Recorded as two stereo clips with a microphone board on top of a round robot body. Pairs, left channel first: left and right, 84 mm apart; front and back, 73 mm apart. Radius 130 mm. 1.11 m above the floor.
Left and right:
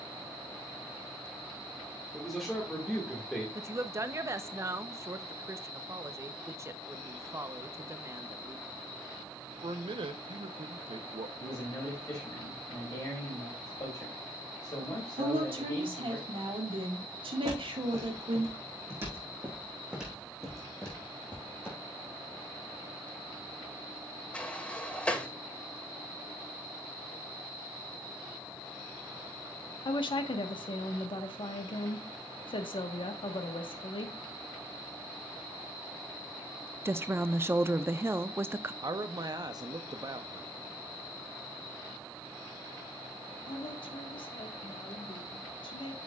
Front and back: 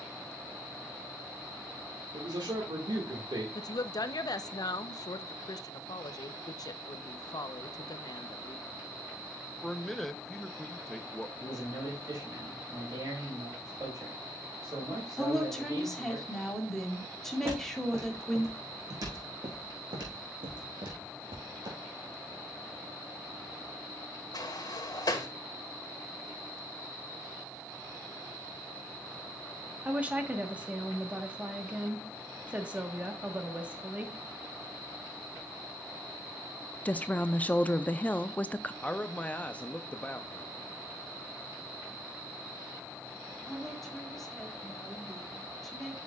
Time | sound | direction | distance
2.1 | a man speaking | straight behind | 1.9 m
3.5 | a woman speaking | 35° right | 0.7 m
9.6 | a man speaking | 85° right | 0.7 m
11.4 | a man speaking | 135° left | 4 m
15.2 | a woman speaking | 85° right | 2 m
17.4 | footsteps | 125° right | 4 m
24.3 | a sliding door | 15° left | 1.6 m
29.9 | a woman speaking | 110° left | 1.3 m
36.9 | a woman speaking | 55° right | 0.6 m
38.8 | a man speaking | 65° right | 0.6 m
43.5 | a woman speaking | 85° left | 1.6 m